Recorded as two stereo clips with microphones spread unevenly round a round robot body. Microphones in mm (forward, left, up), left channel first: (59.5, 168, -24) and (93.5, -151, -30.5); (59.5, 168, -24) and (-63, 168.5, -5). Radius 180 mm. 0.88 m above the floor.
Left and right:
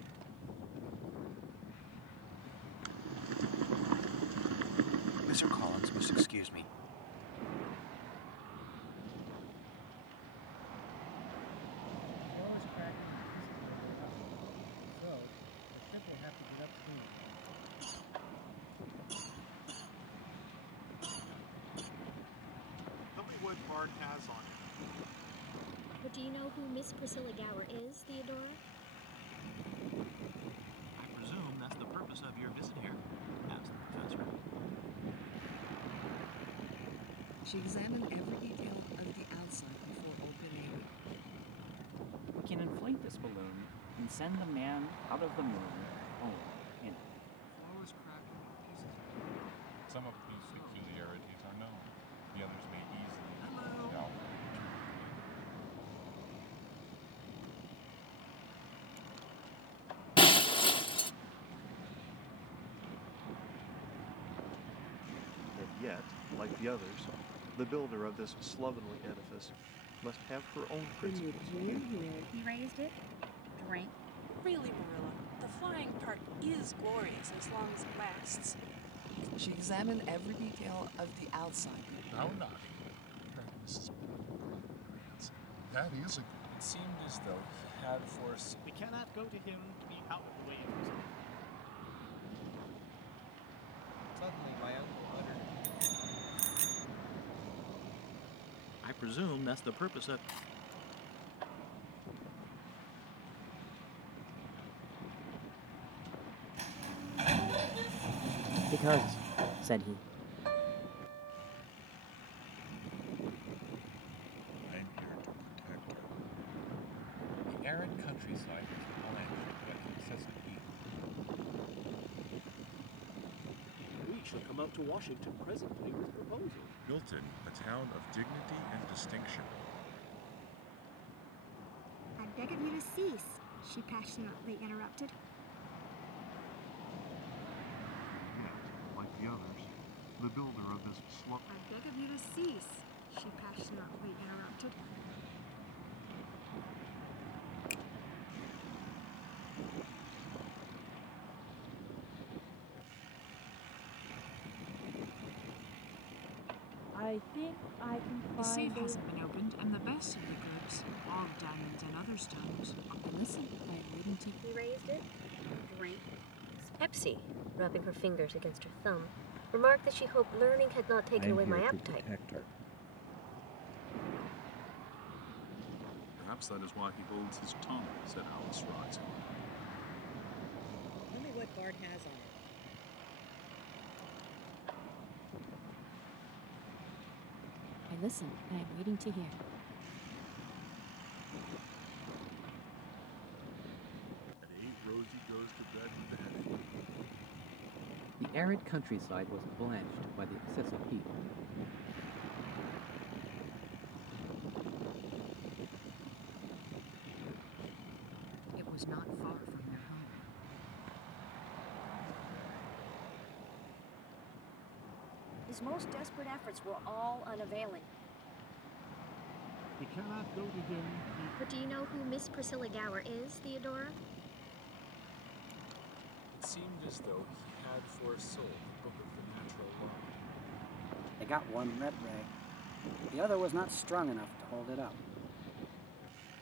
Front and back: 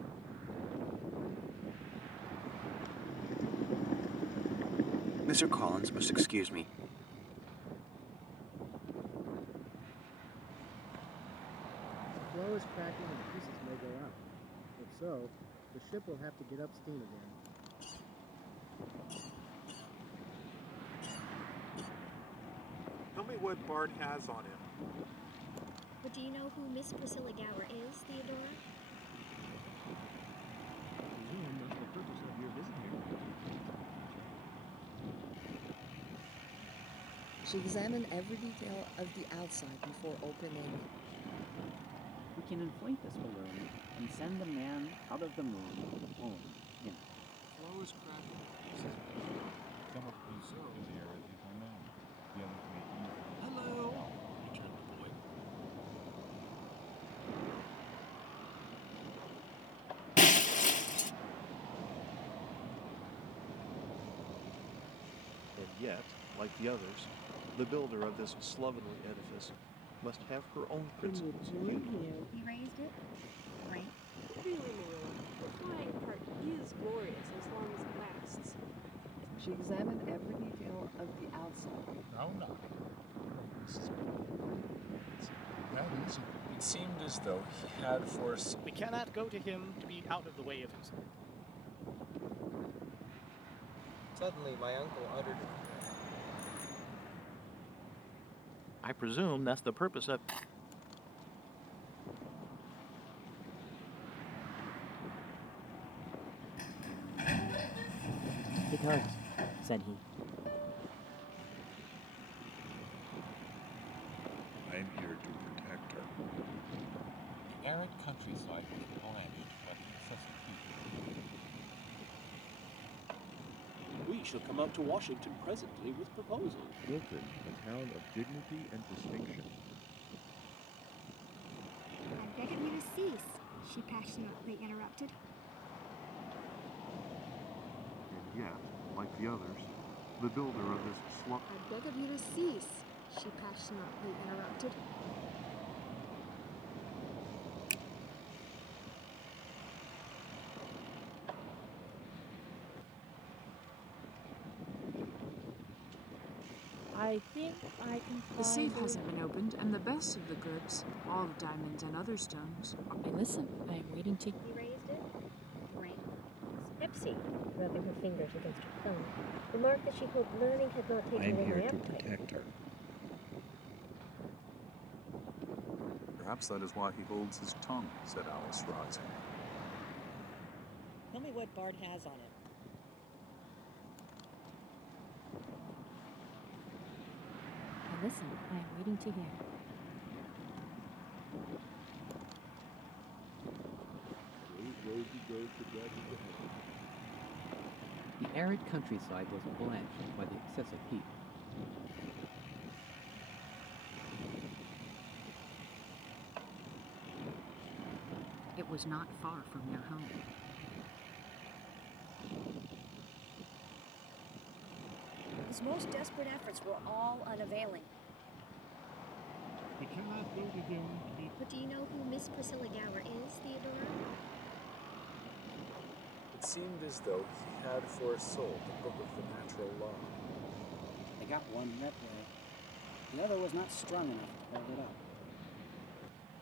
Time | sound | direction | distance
2.9 | boiling | 60° right | ?
5.3 | a man speaking | 105° left | ?
12.2 | a man speaking | 125° left | ?
17.8 | a cough | 10° right | ?
23.1 | a man speaking | 70° left | ?
26.0 | a woman speaking | 25° left | ?
31.0 | a man speaking | 110° right | ?
37.5 | a woman speaking | 60° left | ?
42.4 | a man speaking | 105° right | ?
47.4 | a man speaking | 140° left | ?
49.9 | a man speaking | 95° right | ?
53.4 | a man speaking | 150° left | ?
60.2 | breaking glass | 20° left | ?
65.6 | a man speaking | 170° right | ?
71.0 | a woman speaking | 30° left | ?
72.3 | a woman speaking | 25° right | ?
74.3 | a woman speaking | 105° right | ?
79.4 | a woman speaking | 90° right | ?
82.1 | a man speaking | 135° right | ?
86.5 | a man speaking | 95° left | ?
88.7 | a man speaking | 80° left | ?
94.2 | a man speaking | 130° left | ?
95.6 | a bicycle bell | 85° right | ?
98.8 | a man speaking | 65° left | ?
100.3 | crushing | 80° left | ?
106.6 | a sliding door | 15° right | ?
108.7 | a man speaking | 10° right | ?
110.5 | a piano | 50° right | ?
114.7 | a man speaking | 105° left | ?
117.5 | a man speaking | 30° left | ?
124.1 | a man speaking | 150° left | ?
126.9 | a man speaking | 95° right | ?
132.2 | a woman speaking | 150° right | ?
138.1 | a man speaking | 75° left | ?
141.5 | a woman speaking | 55° left | ?
147.7 | a finger snap | 120° left | ?
156.9 | a woman speaking | 175° left | ?
158.4 | a woman speaking | 65° left | ?
163.0 | a woman speaking | 135° left | ?
164.4 | a woman speaking | 25° right | ?
166.8 | a woman speaking | 50° right | ?
171.2 | a man speaking | straight behind | ?
176.2 | a man speaking | 55° left | ?
181.1 | a man speaking | 35° left | ?
187.9 | a woman speaking | 100° right | ?
194.4 | a man speaking | 100° right | ?
198.2 | a man speaking | 140° right | ?
208.6 | a woman speaking | 100° left | ?
215.5 | a woman speaking | 175° right | ?
219.8 | a man speaking | 175° right | ?
221.4 | a woman speaking | 10° left | ?
226.3 | a man speaking | 70° left | ?
231.2 | a man speaking | straight ahead | ?